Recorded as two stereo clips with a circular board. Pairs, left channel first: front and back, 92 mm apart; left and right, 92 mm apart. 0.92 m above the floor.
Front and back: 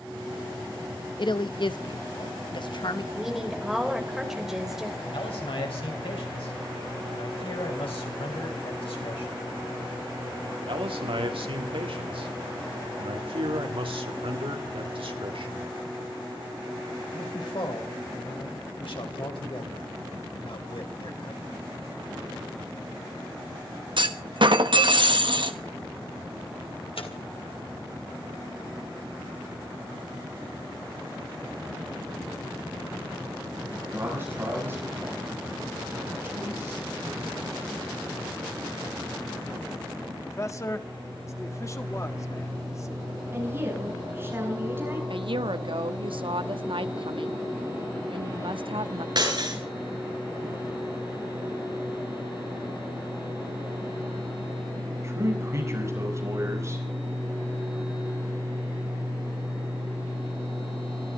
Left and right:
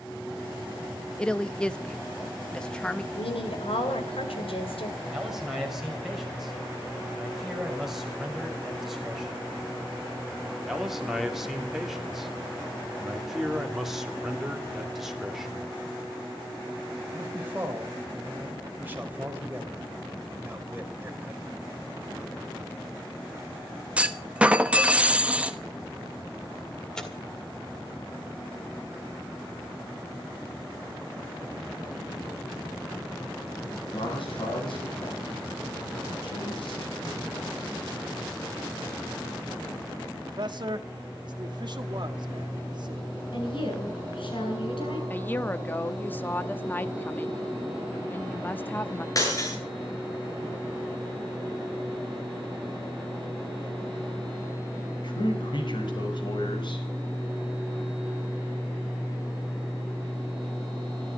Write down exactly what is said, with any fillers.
Italy is as charming. Meaning all our cartridges did. Alice and I have seen patients. Here I must surrender at discretion. Alice and I have seen patients. And I fear I must surrender at discretion. If we fall, we shall fall together. Now with your company. Professor, it's the official ones making the scene. And you, shall you die? A year ago, you saw this night coming. You must have nothing. True creatures, those lawyers.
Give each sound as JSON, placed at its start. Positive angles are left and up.
{"t": 1.2, "sound": "a woman speaking", "azimuth_deg": 10, "distance_m": 1.1}
{"t": 3.1, "sound": "a woman speaking", "azimuth_deg": 95, "distance_m": 4.0}
{"t": 5.1, "sound": "a man speaking", "azimuth_deg": -5, "distance_m": 5.5}
{"t": 10.7, "sound": "a man speaking", "azimuth_deg": -175, "distance_m": 2.5}
{"t": 17.1, "sound": "a man speaking", "azimuth_deg": -20, "distance_m": 4.0}
{"t": 24.0, "sound": "a clunk", "azimuth_deg": -165, "distance_m": 1.2}
{"t": 27.0, "sound": "tearing paper", "azimuth_deg": 10, "distance_m": 3.0}
{"t": 33.9, "sound": "a man speaking", "azimuth_deg": 115, "distance_m": 7.0}
{"t": 40.2, "sound": "a man speaking", "azimuth_deg": -55, "distance_m": 1.6}
{"t": 43.3, "sound": "a woman speaking", "azimuth_deg": 115, "distance_m": 9.0}
{"t": 45.1, "sound": "a woman speaking", "azimuth_deg": 160, "distance_m": 1.2}
{"t": 49.1, "sound": "breaking glass", "azimuth_deg": 140, "distance_m": 6.5}
{"t": 55.0, "sound": "a man speaking", "azimuth_deg": 120, "distance_m": 5.0}